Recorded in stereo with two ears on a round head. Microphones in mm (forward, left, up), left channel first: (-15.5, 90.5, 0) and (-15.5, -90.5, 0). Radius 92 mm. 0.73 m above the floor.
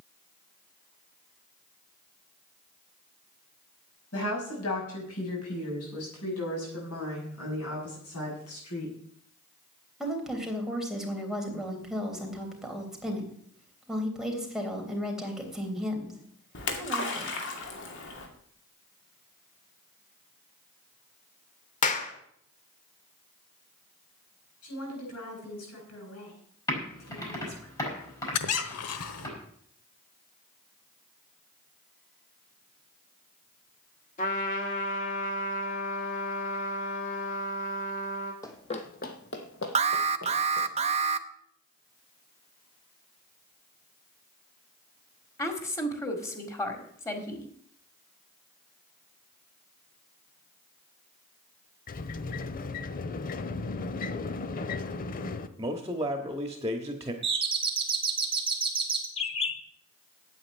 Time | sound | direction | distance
4.1 | a woman speaking | 75° left (ahead or behind) | 6 m
10.0 | a woman speaking | 5° right (ahead or behind) | 3 m
16.6 | a splash | 60° left (ahead or behind) | 2.5 m
21.8 | a clap | 40° left (ahead or behind) | 1.5 m
24.6 | a woman speaking | 80° left | 9 m
26.7 | typing on a keyboard | 20° left (ahead or behind) | 5.5 m
28.3 | a squeak | 80° left | 1.1 m
34.2 | a trumpet | 35° left (ahead or behind) | 1.9 m
38.4 | running footsteps | 15° left (ahead or behind) | 1.4 m
39.8 | an alarm | 30° right (ahead or behind) | 0.7 m
45.4 | a woman speaking | 15° left (ahead or behind) | 1.9 m
51.9 | a sliding door | 40° left (ahead or behind) | 0.6 m
55.6 | a man speaking | 15° right (ahead or behind) | 1.1 m
57.2 | a doorbell | 25° right (ahead or behind) | 1.7 m
59.2 | a bird | 30° left (ahead or behind) | 1.1 m